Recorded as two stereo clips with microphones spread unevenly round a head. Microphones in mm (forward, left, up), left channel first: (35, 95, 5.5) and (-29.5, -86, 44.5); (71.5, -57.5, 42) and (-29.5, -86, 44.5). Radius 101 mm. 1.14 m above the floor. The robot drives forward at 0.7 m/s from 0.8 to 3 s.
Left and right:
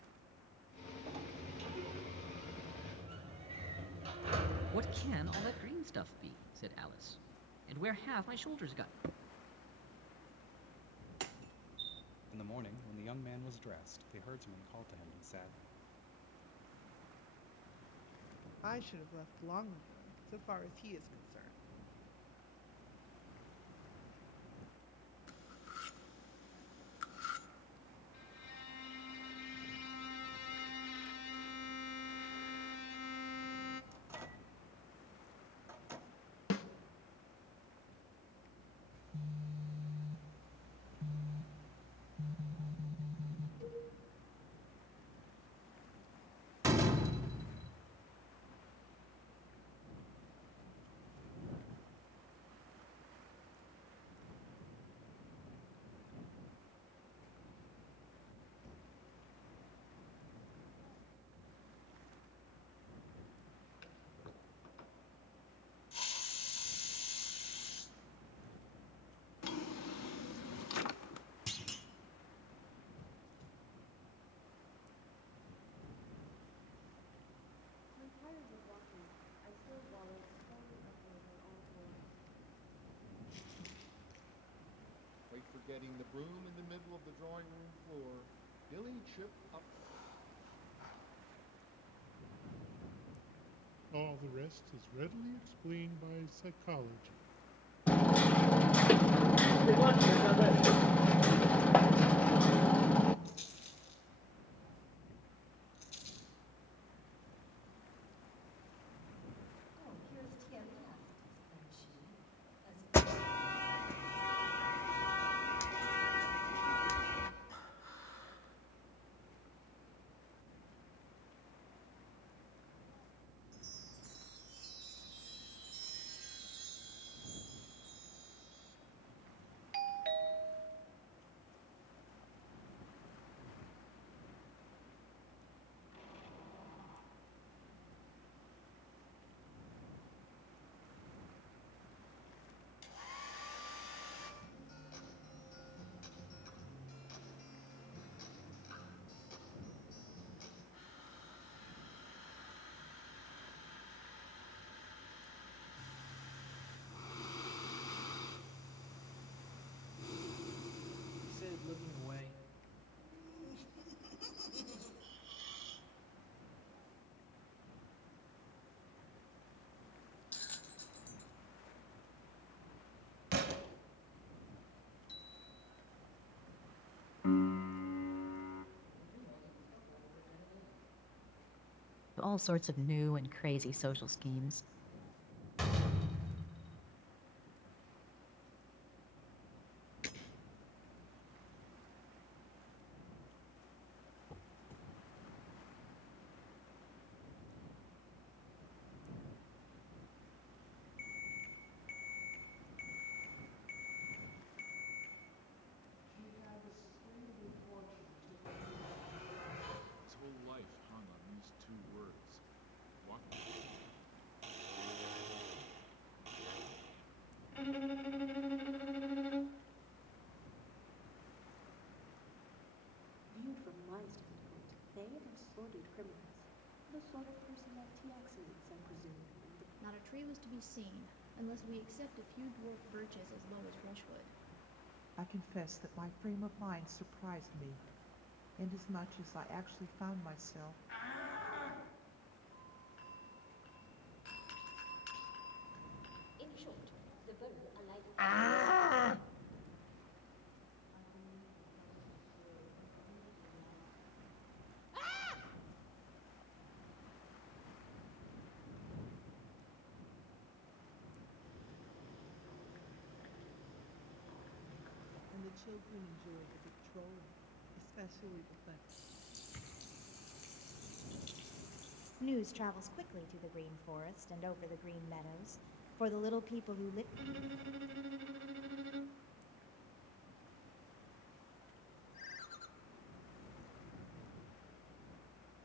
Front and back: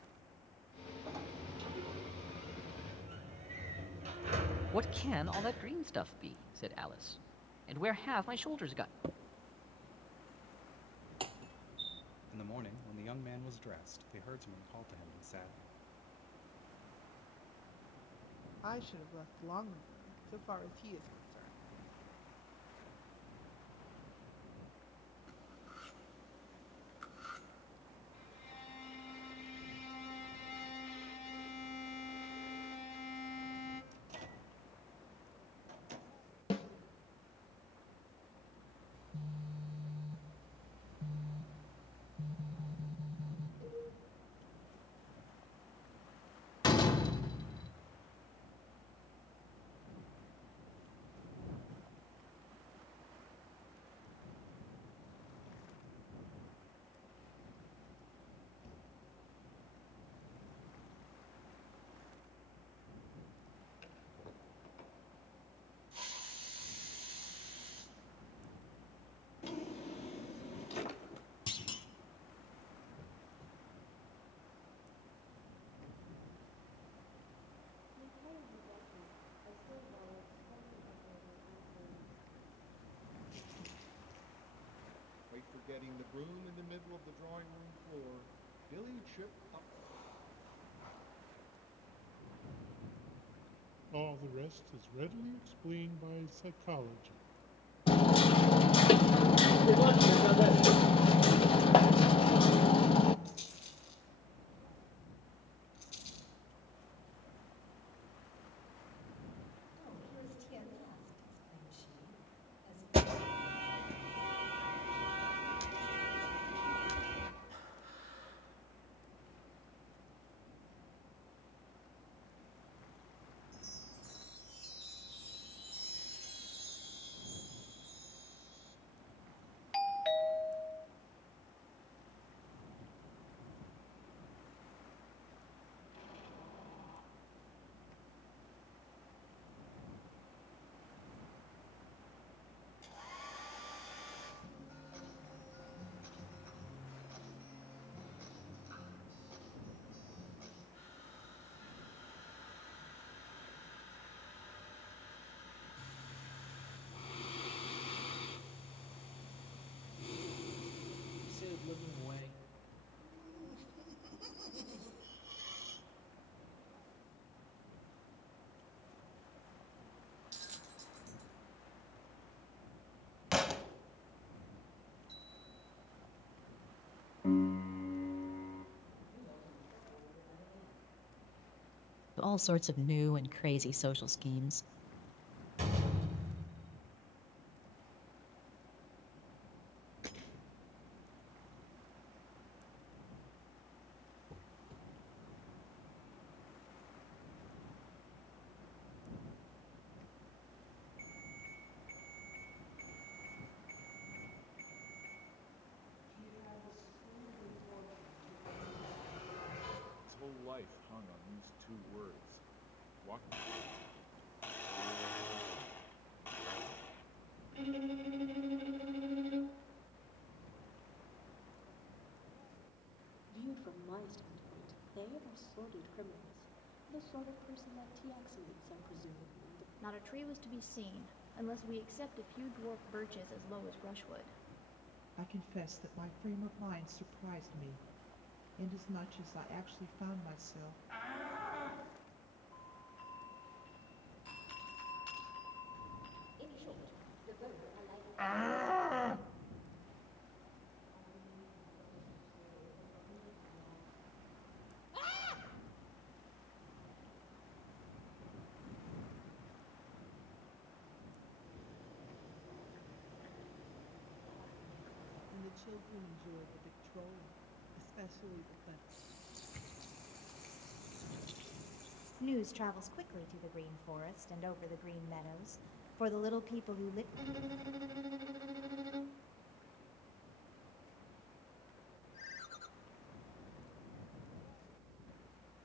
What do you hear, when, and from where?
1.1 s a sliding door: 120° right, 0.8 m; by 5.7 s 165° right, 1.8 m
4.7 s a man speaking: 85° right, 1.0 m
9.0 s a crack: 140° right, 0.6 m
12.3 s a man speaking: 15° left, 0.8 m
18.6 s a woman speaking: 45° left, 0.7 m
25.3 s cutlery clinking: 105° left, 0.9 m
28.1 s a violin: 60° left, 1.9 m
33.9 s a microwave: 175° left, 1.5 m
36.5 s a snare drum: 65° left, 1.4 m
38.9 s a phone buzzing: 150° right, 1.4 m
43.6 s a cowbell: 155° left, 7 m
46.6 s a door slam: 35° right, 2 m
58.6 s a thud: 10° right, 3.5 m
63.8 s a toilet flushing: 35° left, 3.5 m
65.9 s a hiss: 135° left, 1.2 m
69.4 s a drawer: 75° left, 1.0 m
71.5 s a clunk: 25° right, 1.4 m
73.0 s a squeak: 100° left, 3 m
78.0 s a woman speaking: 150° left, 3.5 m
83.3 s crumpling: 35° left, 8 m
85.3 s a man speaking: 175° right, 1.6 m
89.7 s writing: 60° left, 8 m
93.9 s a man speaking: 160° right, 0.7 m
97.9 s hammering: 15° right, 0.8 m
103.2 s a rattle: 10° left, 7 m
109.8 s a woman speaking: 5° left, 8.5 m
112.9 s an alarm: 150° left, 2 m
117.5 s breathing: 150° left, 5 m
123.5 s a chime: 145° right, 3.5 m
129.7 s a doorbell: 70° right, 1.6 m
135.9 s an explosion: 10° left, 7 m
142.8 s a hair dryer: 90° left, 7 m
144.4 s a guitar: 120° left, 8.5 m
150.7 s crushing: 55° left, 9 m
155.8 s breathing: 5° right, 2 m
161.2 s a man speaking: 10° right, 3 m
163.0 s laughter: 130° left, 6 m
165.0 s a hiss: 105° right, 1.1 m
170.3 s a bell: 155° left, 0.9 m
173.3 s a thud: 80° right, 2.0 m
175.1 s a bicycle bell: 140° left, 7.5 m
177.2 s a piano: 70° left, 1.5 m
179.0 s a man speaking: 45° left, 5.5 m
182.2 s a woman speaking: 10° right, 0.6 m
185.6 s a door slam: 160° left, 4.5 m
190.0 s breaking glass: 120° left, 3 m
194.3 s a squeak: 160° left, 0.9 m
201.0 s an alarm: 125° left, 7.5 m
206.1 s a woman speaking: 10° left, 9.5 m
208.4 s a bell: 15° left, 7 m
210.1 s a man speaking: 95° right, 1.2 m
213.3 s a blender: 55° right, 1.5 m
217.5 s a violin: 155° left, 1.6 m
223.3 s a woman speaking: 30° right, 3 m
229.8 s a woman speaking: 60° right, 1.6 m
235.2 s a woman speaking: 170° left, 0.9 m
240.9 s a shout: 105° left, 9.5 m
242.5 s a doorbell: 70° left, 9.5 m
246.4 s a woman speaking: 135° left, 5 m
248.2 s a shout: 105° left, 0.6 m
250.9 s a woman speaking: 75° left, 7 m
254.9 s a scream: 20° right, 3.5 m
261.4 s boiling: 50° left, 9 m
265.3 s a woman speaking: 170° right, 0.9 m
268.9 s a running tap: 85° left, 8.5 m
272.2 s a woman speaking: 15° left, 1.2 m
277.1 s a violin: 115° right, 0.7 m
282.1 s a ringtone: 15° left, 1.2 m